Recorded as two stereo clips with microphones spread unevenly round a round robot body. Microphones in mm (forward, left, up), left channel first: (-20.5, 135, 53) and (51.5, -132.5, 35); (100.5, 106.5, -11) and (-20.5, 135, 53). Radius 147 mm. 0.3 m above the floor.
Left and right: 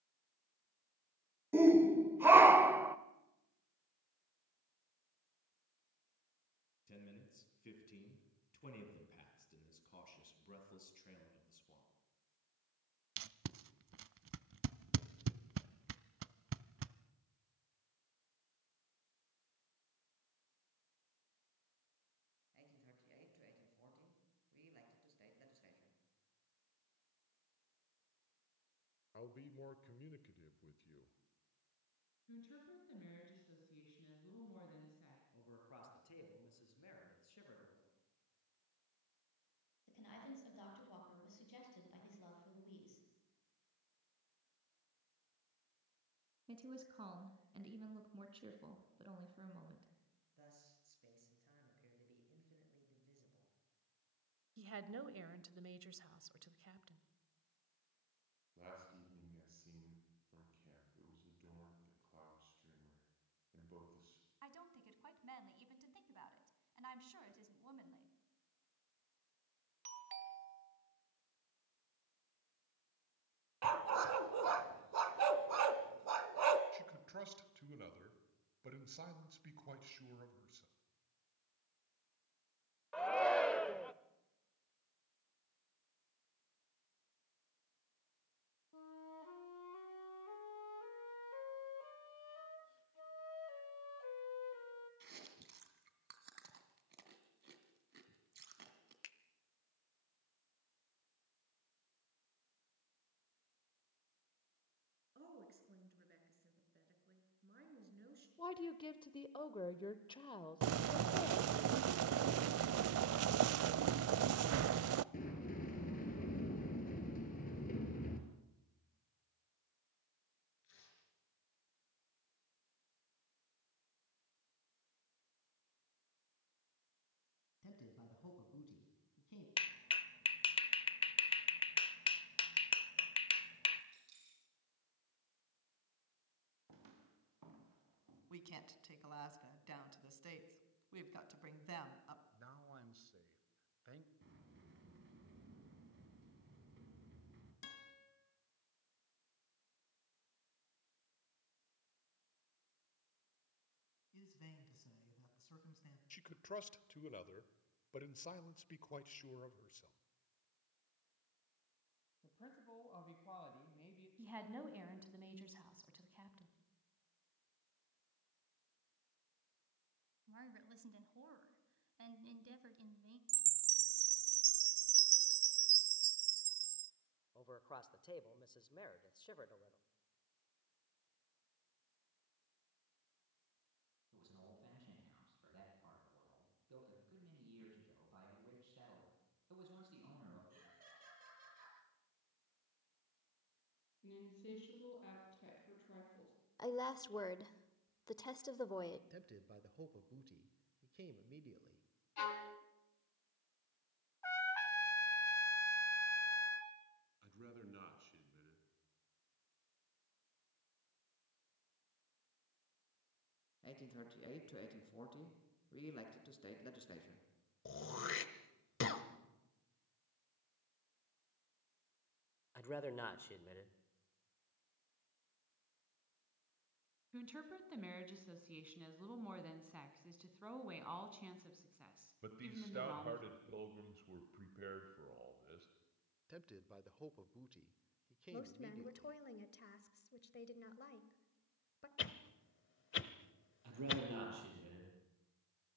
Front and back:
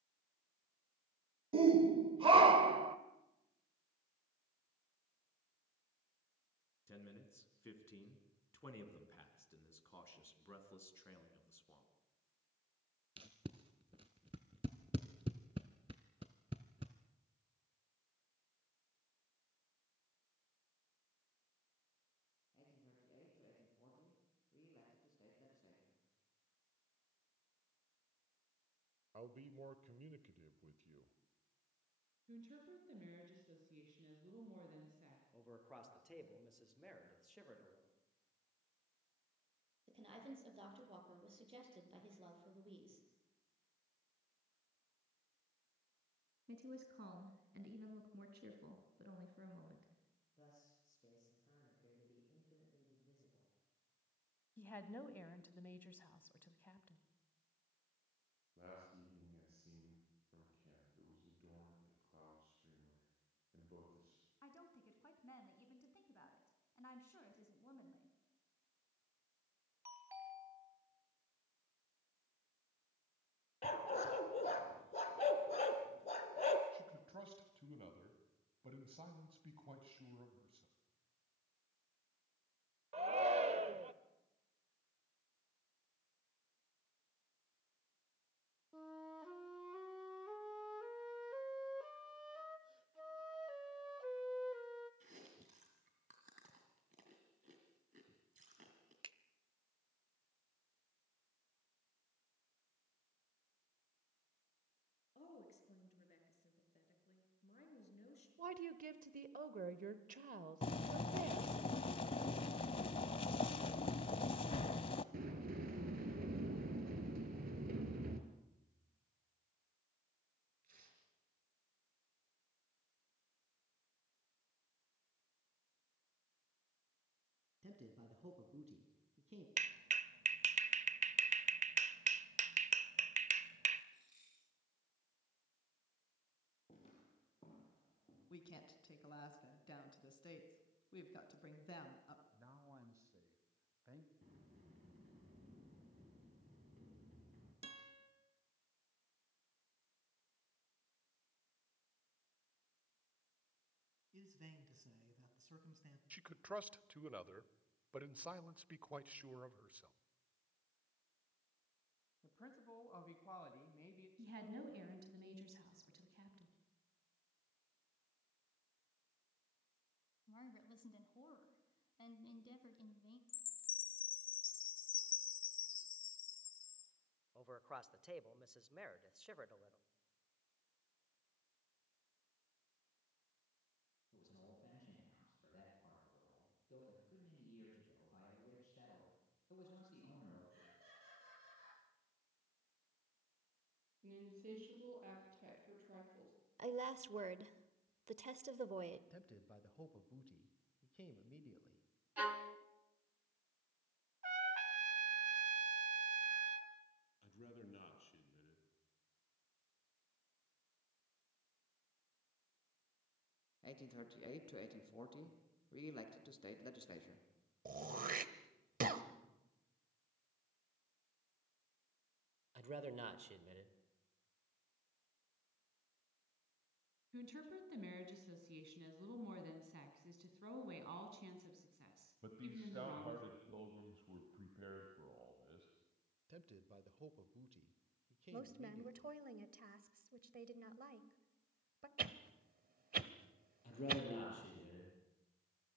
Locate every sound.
1.5 s a shout: 130° right, 1.0 m
6.9 s a man speaking: 45° left, 4 m
13.2 s tape being pulled: 125° right, 0.5 m
22.5 s a man speaking: 80° right, 7 m
29.1 s a man speaking: 130° left, 1.3 m
32.3 s a woman speaking: 140° left, 5 m
35.3 s a man speaking: 75° left, 7 m
39.9 s a woman speaking: 120° left, 9.5 m
46.5 s a woman speaking: 145° right, 3 m
50.4 s a man speaking: 80° right, 7.5 m
54.6 s a woman speaking: 60° right, 1.7 m
58.6 s a man speaking: 135° right, 8 m
64.4 s a woman speaking: 75° right, 2.5 m
69.8 s a doorbell: 100° right, 1.9 m
73.6 s a dog barking: 45° right, 1.6 m
76.7 s a man speaking: 120° right, 2.0 m
82.9 s a shout: 165° right, 0.9 m
88.7 s a flute: 85° left, 2 m
95.0 s chewing: 125° right, 2 m
99.0 s a finger snap: 95° left, 0.9 m
105.2 s a woman speaking: 20° right, 5.5 m
108.4 s a woman speaking: 175° left, 1.1 m
110.6 s boiling: 40° right, 0.5 m
115.1 s a sliding door: 170° left, 2.5 m
120.6 s tearing paper: 155° left, 6.5 m
127.6 s a man speaking: 120° left, 3 m
129.6 s a clap: 160° left, 0.7 m
133.9 s keys jangling: 105° right, 9.5 m
136.7 s footsteps: 80° right, 6.5 m; by 138.2 s 90° right, 8.5 m
138.3 s a woman speaking: 55° right, 2.5 m
142.3 s a man speaking: 100° right, 1.4 m
144.2 s a sliding door: 125° right, 3 m
147.6 s a guitar: 120° left, 3 m
154.1 s a man speaking: 130° left, 2.5 m
156.1 s a man speaking: 55° left, 1.0 m
162.2 s a man speaking: 35° left, 2.5 m
164.2 s a woman speaking: 155° right, 3 m
170.3 s a woman speaking: 40° right, 1.9 m
173.3 s a chime: 60° right, 0.5 m
177.3 s a man speaking: 35° left, 1.1 m
184.1 s a man speaking: 40° right, 9.5 m
190.5 s laughter: 135° right, 9.5 m
194.0 s a woman speaking: 160° left, 8.5 m
196.6 s a woman speaking: 170° left, 0.9 m
199.1 s a man speaking: 50° right, 1.3 m
202.2 s a violin: 80° left, 2.5 m
204.2 s a trumpet: 175° right, 1.6 m
207.2 s a man speaking: 25° right, 3.5 m
213.6 s a man speaking: 30° left, 4 m
217.7 s throat clearing: 140° left, 1.3 m
222.6 s a man speaking: 175° right, 1.4 m
227.1 s a woman speaking: 160° right, 3 m
232.2 s a man speaking: 115° right, 1.6 m
236.3 s a man speaking: 150° right, 0.9 m
238.3 s a woman speaking: 155° left, 1.6 m
242.0 s a whoosh: 145° left, 1.1 m
243.6 s a man speaking: 45° right, 9.5 m